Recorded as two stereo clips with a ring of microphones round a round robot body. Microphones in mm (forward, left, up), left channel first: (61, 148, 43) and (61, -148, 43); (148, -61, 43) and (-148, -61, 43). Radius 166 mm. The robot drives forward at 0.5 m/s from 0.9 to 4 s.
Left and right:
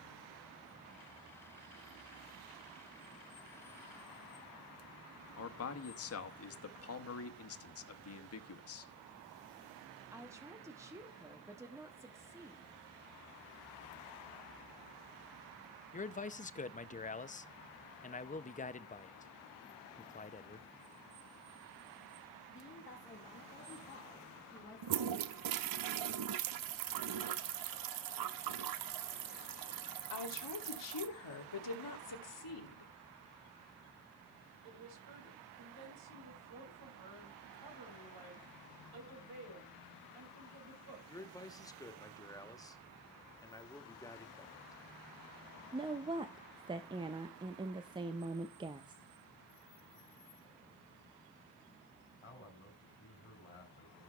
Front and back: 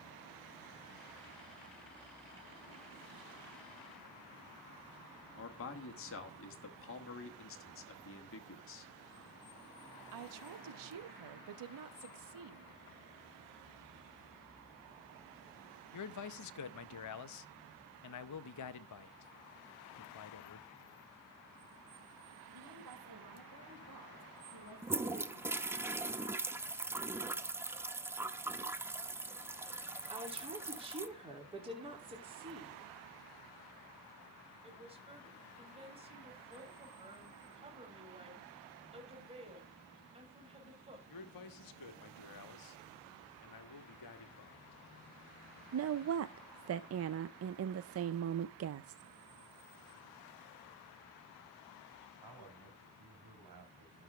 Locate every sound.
5.4 s a man speaking: 50° left, 1.2 m
10.1 s a woman speaking: 170° right, 1.0 m
15.9 s a man speaking: 25° left, 0.7 m
22.5 s a woman speaking: 160° left, 4.5 m
24.8 s a toilet flushing: 100° right, 0.8 m
30.1 s a woman speaking: 105° left, 3 m
34.6 s a woman speaking: 110° right, 4.5 m
41.1 s a man speaking: 10° left, 1.4 m
45.7 s a woman speaking: 160° right, 0.5 m
52.2 s a man speaking: 165° left, 5 m